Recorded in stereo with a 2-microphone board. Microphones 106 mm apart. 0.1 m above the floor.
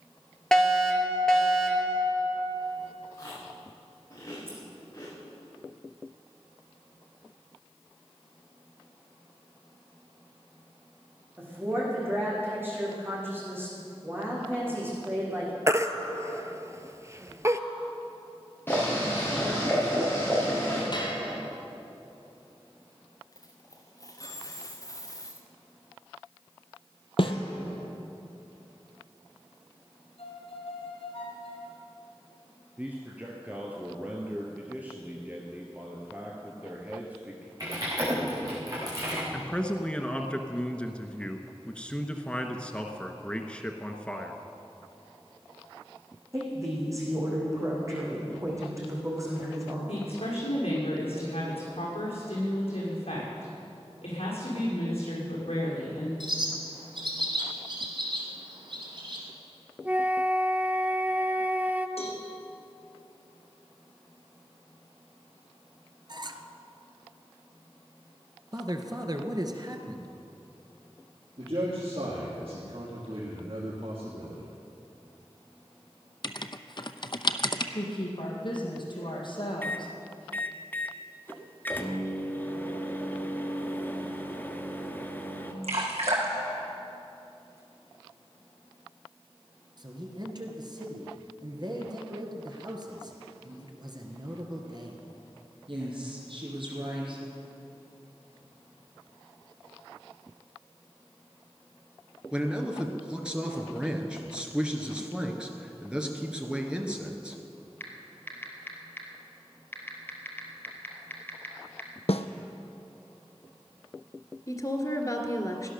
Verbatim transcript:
Athwart the drab texture of consciousness, wild fancies played like These projectiles were rendered additionally deadly by the fact that their heads became... And presently an object loomed into view, which soon defined itself for a great ship on fire. Take these, he ordered peremptorily, pointing to the books under his arm. The expression of anger is to have its proper stimulative effect. It has to be administered but rarely, and... Father, Father, what has happened? The judge sighed as he contemplated another possibility. To keep our business to ourselves. So he entered the city, and they decorated the houses, and it was a notable day. Yes, she was right. When an elephant plucks off a branch and swishes his flanks, and thus keeps away insects, he told her about the election.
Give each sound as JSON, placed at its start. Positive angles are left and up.
{"t": 0.5, "sound": "a fire alarm", "side_deg": 5, "distance_m": 3.0}
{"t": 3.1, "sound": "chewing", "side_deg": 30, "distance_m": 6.5}
{"t": 4.5, "sound": "scissors", "side_deg": -60, "distance_m": 7.0}
{"t": 11.4, "sound": "a woman speaking", "side_deg": -20, "distance_m": 6.5}
{"t": 15.7, "sound": "a baby crying", "side_deg": -30, "distance_m": 0.8}
{"t": 18.7, "sound": "boiling", "side_deg": 20, "distance_m": 6.0}
{"t": 20.9, "sound": "dishes clattering", "side_deg": 45, "distance_m": 2.0}
{"t": 23.3, "sound": "a dropped coin", "side_deg": 35, "distance_m": 1.7}
{"t": 27.2, "sound": "a snare drum", "side_deg": 60, "distance_m": 1.3}
{"t": 30.2, "sound": "a violin", "side_deg": 70, "distance_m": 3.5}
{"t": 32.8, "sound": "a man speaking", "side_deg": -15, "distance_m": 1.8}
{"t": 37.6, "sound": "typing on a keyboard", "side_deg": -35, "distance_m": 6.5}
{"t": 39.3, "sound": "a man speaking", "side_deg": 10, "distance_m": 1.1}
{"t": 46.3, "sound": "a woman speaking", "side_deg": -30, "distance_m": 5.0}
{"t": 49.9, "sound": "a woman speaking", "side_deg": 65, "distance_m": 6.5}
{"t": 56.2, "sound": "a bird", "side_deg": -50, "distance_m": 3.5}
{"t": 59.9, "sound": "a flute", "side_deg": -15, "distance_m": 0.6}
{"t": 62.0, "sound": "a cowbell", "side_deg": 75, "distance_m": 2.5}
{"t": 66.1, "sound": "a squeak", "side_deg": -45, "distance_m": 1.0}
{"t": 68.5, "sound": "a man speaking", "side_deg": -40, "distance_m": 1.6}
{"t": 71.4, "sound": "a man speaking", "side_deg": -60, "distance_m": 3.0}
{"t": 76.2, "sound": "writing", "side_deg": 50, "distance_m": 0.7}
{"t": 77.8, "sound": "a woman speaking", "side_deg": 50, "distance_m": 3.5}
{"t": 79.6, "sound": "a microwave", "side_deg": 20, "distance_m": 1.4}
{"t": 85.6, "sound": "dripping", "side_deg": -70, "distance_m": 5.0}
{"t": 89.8, "sound": "a man speaking", "side_deg": -40, "distance_m": 2.5}
{"t": 95.7, "sound": "a woman speaking", "side_deg": -55, "distance_m": 4.5}
{"t": 102.3, "sound": "a man speaking", "side_deg": -10, "distance_m": 1.8}
{"t": 107.8, "sound": "typing on a keyboard", "side_deg": 20, "distance_m": 1.9}
{"t": 112.1, "sound": "a snare drum", "side_deg": 75, "distance_m": 0.8}
{"t": 114.5, "sound": "a woman speaking", "side_deg": 30, "distance_m": 1.7}